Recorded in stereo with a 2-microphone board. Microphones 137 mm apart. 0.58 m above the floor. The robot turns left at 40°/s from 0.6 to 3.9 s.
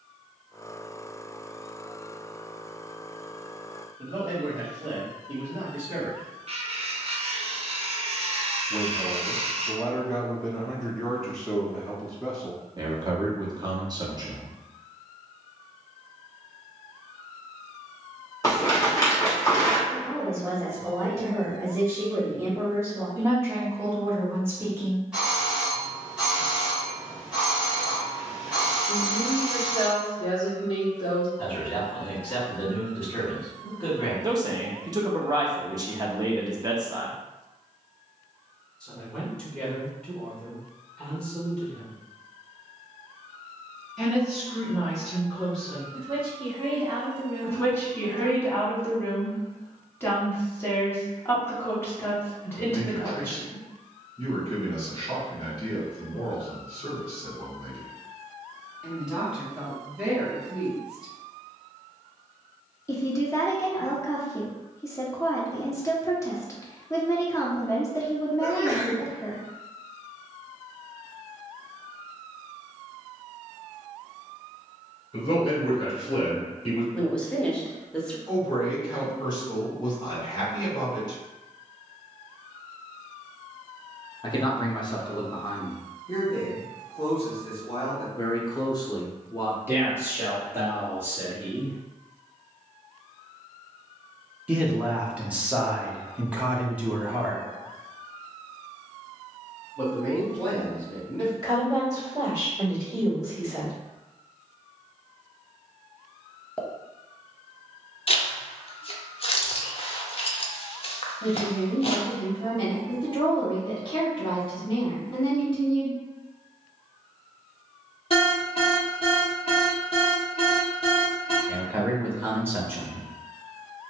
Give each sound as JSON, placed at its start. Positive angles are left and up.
{"t": 4.0, "sound": "a man speaking", "side_deg": -30, "distance_m": 1.6}
{"t": 6.5, "sound": "cutlery clinking", "side_deg": -50, "distance_m": 0.5}
{"t": 8.7, "sound": "a man speaking", "side_deg": 5, "distance_m": 0.6}
{"t": 12.8, "sound": "a man speaking", "side_deg": -30, "distance_m": 0.8}
{"t": 18.4, "sound": "a rattle", "side_deg": 25, "distance_m": 1.2}
{"t": 19.9, "sound": "a woman speaking", "side_deg": -20, "distance_m": 1.2}
{"t": 23.2, "sound": "a woman speaking", "side_deg": -15, "distance_m": 1.2}
{"t": 25.1, "sound": "a doorbell", "side_deg": -5, "distance_m": 2.0}
{"t": 28.9, "sound": "a woman speaking", "side_deg": 35, "distance_m": 1.4}
{"t": 31.4, "sound": "a man speaking", "side_deg": 15, "distance_m": 1.5}
{"t": 34.2, "sound": "a man speaking", "side_deg": -30, "distance_m": 0.7}
{"t": 38.8, "sound": "a man speaking", "side_deg": 5, "distance_m": 1.7}
{"t": 44.0, "sound": "a woman speaking", "side_deg": 5, "distance_m": 1.1}
{"t": 45.9, "sound": "a woman speaking", "side_deg": -35, "distance_m": 1.4}
{"t": 47.4, "sound": "a woman speaking", "side_deg": 20, "distance_m": 1.1}
{"t": 52.6, "sound": "a man speaking", "side_deg": 35, "distance_m": 1.9}
{"t": 58.8, "sound": "a woman speaking", "side_deg": -5, "distance_m": 1.2}
{"t": 62.9, "sound": "a woman speaking", "side_deg": 25, "distance_m": 0.8}
{"t": 68.4, "sound": "a sneeze", "side_deg": -25, "distance_m": 1.5}
{"t": 75.1, "sound": "a man speaking", "side_deg": 45, "distance_m": 1.5}
{"t": 76.9, "sound": "a woman speaking", "side_deg": 5, "distance_m": 0.8}
{"t": 78.3, "sound": "a man speaking", "side_deg": 35, "distance_m": 1.7}
{"t": 84.2, "sound": "a man speaking", "side_deg": 35, "distance_m": 0.7}
{"t": 86.1, "sound": "a man speaking", "side_deg": 45, "distance_m": 1.4}
{"t": 88.2, "sound": "a man speaking", "side_deg": 30, "distance_m": 0.7}
{"t": 89.7, "sound": "a man speaking", "side_deg": -15, "distance_m": 1.2}
{"t": 94.5, "sound": "a man speaking", "side_deg": -10, "distance_m": 0.8}
{"t": 99.8, "sound": "a man speaking", "side_deg": 15, "distance_m": 1.5}
{"t": 101.4, "sound": "a woman speaking", "side_deg": -30, "distance_m": 2.0}
{"t": 106.6, "sound": "a pop", "side_deg": 10, "distance_m": 0.5}
{"t": 108.1, "sound": "a zipper", "side_deg": 45, "distance_m": 0.5}
{"t": 111.2, "sound": "a woman speaking", "side_deg": 35, "distance_m": 1.2}
{"t": 118.1, "sound": "an alarm", "side_deg": 45, "distance_m": 1.0}
{"t": 121.5, "sound": "a man speaking", "side_deg": -15, "distance_m": 0.8}